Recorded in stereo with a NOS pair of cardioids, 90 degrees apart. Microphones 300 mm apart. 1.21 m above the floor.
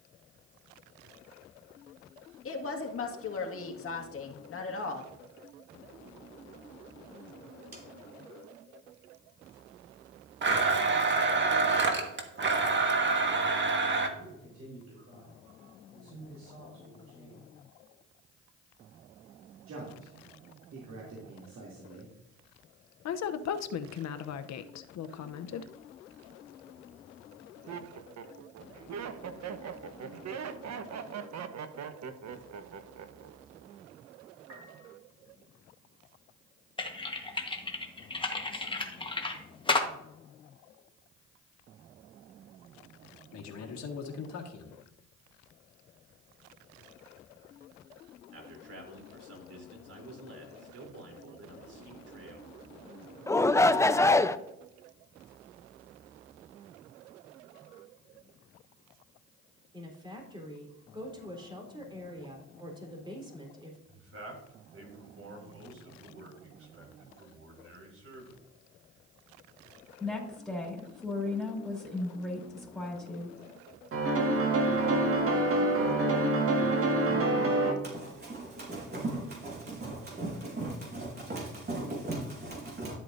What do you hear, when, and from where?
2.5 s a woman speaking: 45° left, 2.0 m
7.7 s sawing: 30° right, 3 m
10.4 s a blender: 40° right, 1.5 m
14.2 s a man speaking: 50° right, 5.5 m
19.7 s a man speaking: 65° right, 3 m
23.1 s a woman speaking: 65° left, 0.8 m
27.7 s laughter: 60° right, 1.2 m
34.5 s a piano: 65° right, 3 m
36.8 s typing on a keyboard: 15° left, 1.3 m
43.3 s a man speaking: 65° left, 1.8 m
48.3 s a man speaking: 50° right, 3.5 m
53.3 s a shout: 10° left, 0.6 m
59.7 s a woman speaking: 15° right, 3.5 m
63.9 s a man speaking: 50° right, 5.5 m
70.0 s a woman speaking: straight ahead, 5 m
73.9 s a piano: 45° right, 1.8 m
77.8 s running footsteps: 35° right, 4.5 m